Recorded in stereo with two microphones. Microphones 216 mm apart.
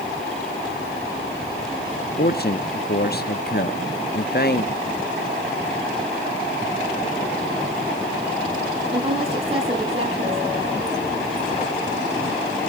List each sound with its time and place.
2.2 s a man speaking: 50° left (ahead or behind), 0.7 m
8.9 s a woman speaking: 25° right (ahead or behind), 7 m